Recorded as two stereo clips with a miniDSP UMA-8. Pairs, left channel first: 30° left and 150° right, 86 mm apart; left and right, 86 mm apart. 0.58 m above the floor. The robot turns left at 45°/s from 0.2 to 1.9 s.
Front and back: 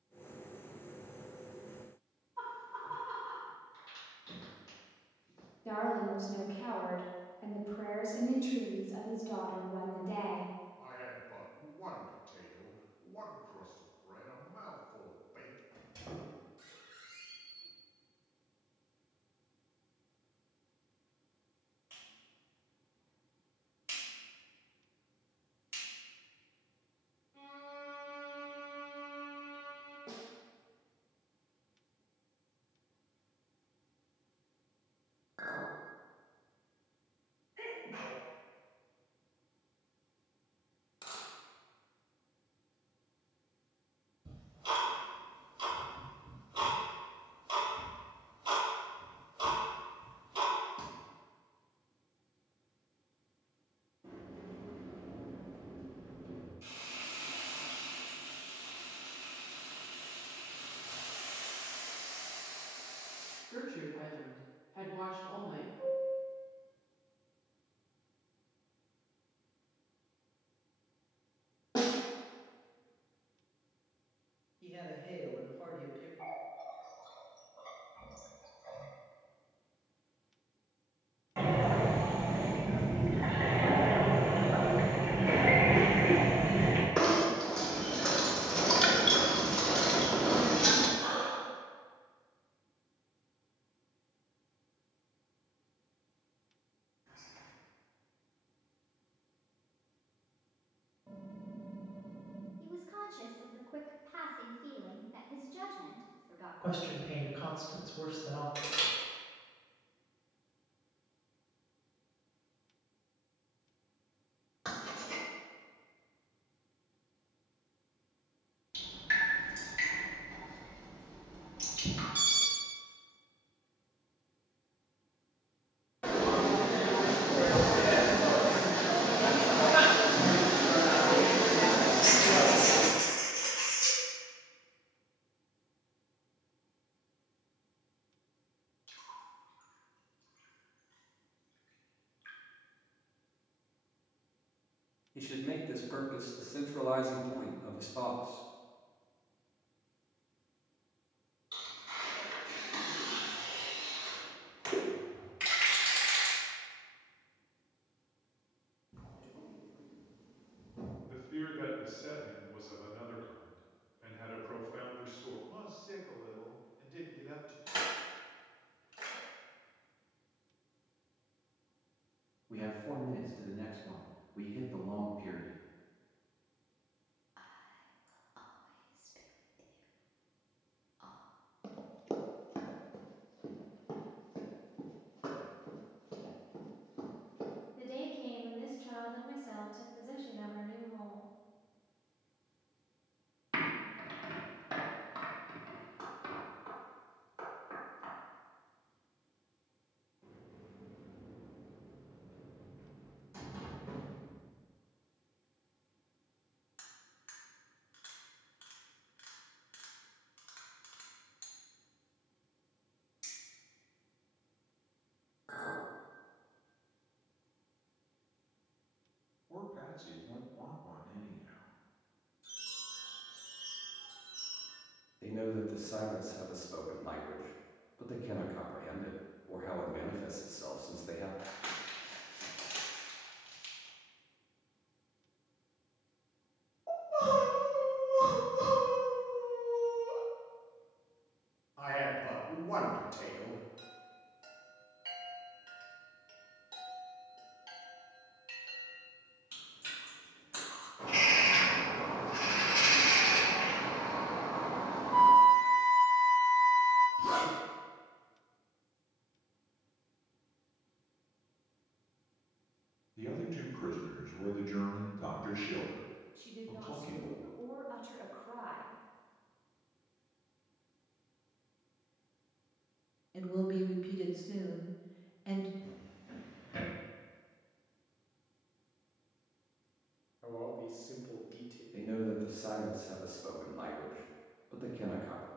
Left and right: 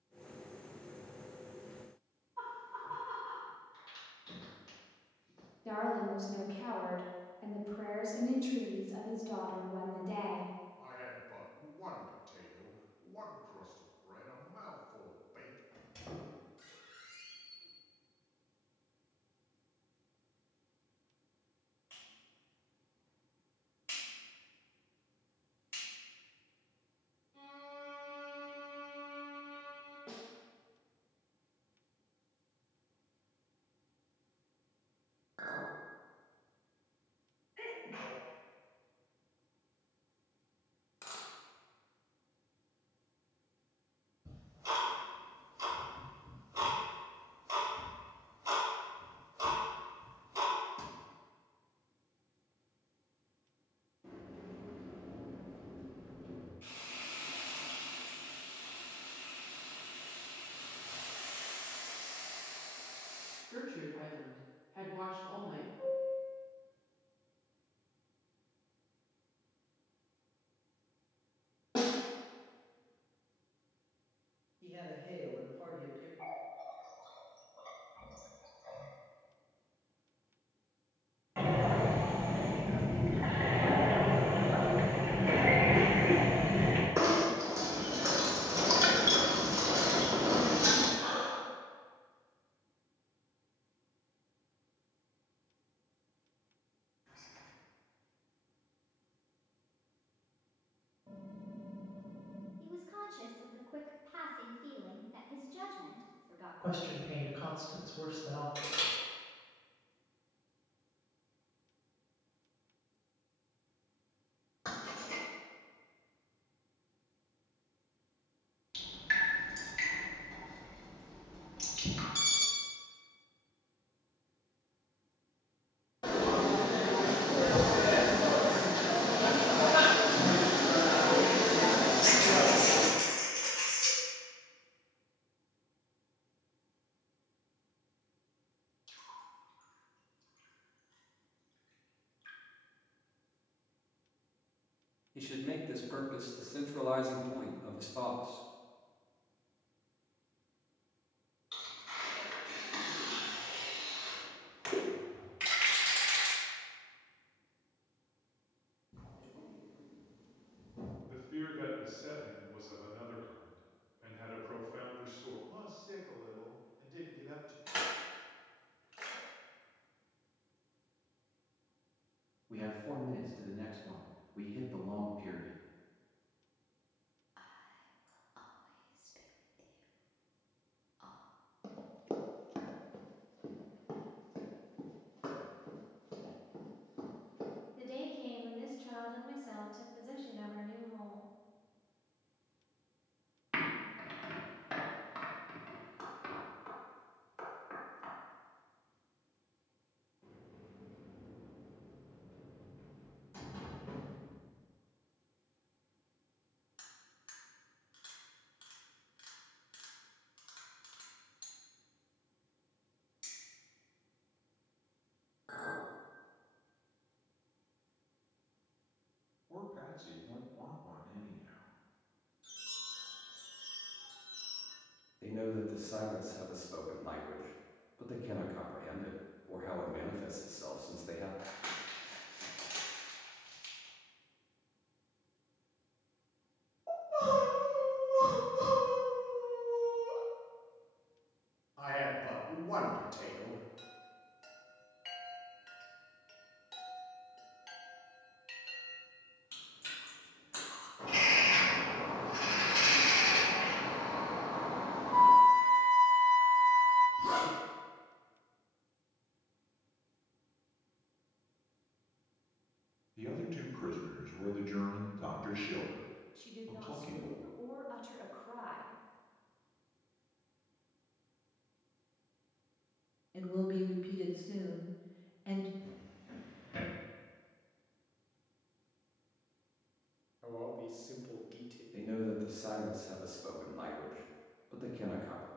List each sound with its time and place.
2.4 s laughter: 130° right, 0.9 m
3.7 s a crack: 65° left, 1.7 m
5.7 s a woman speaking: 65° left, 1.3 m
10.8 s a man speaking: 15° left, 1.0 m
15.7 s a squeak: 175° left, 1.6 m
21.9 s a clap: 155° left, 1.6 m
27.3 s a violin: 90° left, 1.1 m
30.1 s a snare drum: 170° left, 0.8 m
35.4 s a clink: 120° right, 0.5 m
37.6 s a sneeze: 165° left, 1.3 m
41.0 s a dropped coin: 30° left, 0.6 m
44.2 s ticking: 140° right, 0.9 m
50.8 s a thud: 145° right, 0.6 m
54.0 s a sliding door: 165° right, 1.1 m
56.6 s frying: 155° left, 1.6 m
63.5 s a woman speaking: 45° left, 1.8 m
65.8 s a piano: straight behind, 2.0 m
71.8 s a snare drum: 60° left, 1.0 m
74.6 s a man speaking: 70° right, 1.0 m
76.2 s a running tap: 75° left, 2.0 m
81.4 s breathing: 135° right, 0.8 m
87.0 s knocking: 50° right, 0.6 m
91.0 s breathing: 155° right, 0.9 m
97.1 s whispering: 175° left, 1.0 m
101.1 s typing on a keyboard: 80° right, 0.8 m
102.6 s a woman speaking: 110° right, 0.8 m
106.6 s a woman speaking: 120° left, 2.0 m
108.5 s crushing: 115° left, 1.9 m
114.7 s writing: 120° left, 1.9 m
118.7 s dripping: 170° left, 1.3 m
122.2 s an alarm: 145° left, 0.7 m
126.0 s frying: 100° left, 0.7 m
131.9 s scissors: 60° left, 1.1 m
138.9 s a splash: 95° left, 1.1 m
145.2 s a man speaking: 60° left, 0.8 m
151.5 s tearing paper: 170° right, 1.7 m
155.4 s a rattle: 120° right, 1.2 m
158.9 s writing: 105° left, 1.1 m
161.1 s a man speaking: 85° right, 1.0 m
165.5 s a man speaking: 80° right, 0.9 m
167.7 s crushing: 165° right, 1.1 m
172.5 s a man speaking: 150° right, 1.1 m
177.4 s whispering: 145° right, 0.7 m
181.6 s running footsteps: 85° right, 0.7 m; by 187.6 s 50° left, 3.5 m
187.8 s a woman speaking: 15° left, 1.2 m
193.5 s typing on a keyboard: 170° right, 0.8 m
196.0 s knocking: straight behind, 1.3 m
200.2 s a sliding door: 155° left, 1.0 m
206.8 s cutlery clinking: 95° left, 0.6 m
213.2 s keys jangling: 70° left, 0.9 m
215.5 s a clink: 75° left, 0.9 m
219.5 s a man speaking: 100° left, 1.3 m
222.4 s a chime: 80° left, 1.9 m
225.2 s a man speaking: 55° left, 0.7 m
231.4 s crumpling: 115° right, 0.9 m
236.9 s crying: 55° left, 1.8 m
241.8 s a man speaking: 80° left, 1.0 m
243.8 s a chime: straight behind, 0.7 m
249.5 s chewing: 150° left, 1.3 m
251.0 s a bird: 90° left, 1.3 m
255.1 s a flute: 40° right, 1.0 m
257.2 s a zipper: 140° right, 1.4 m
263.2 s a man speaking: 15° left, 1.0 m
266.4 s a woman speaking: 165° left, 0.7 m
273.3 s a woman speaking: 90° left, 0.6 m
275.8 s a drawer: 70° left, 1.6 m
280.4 s a man speaking: straight ahead, 0.8 m
281.9 s a man speaking: 150° right, 0.8 m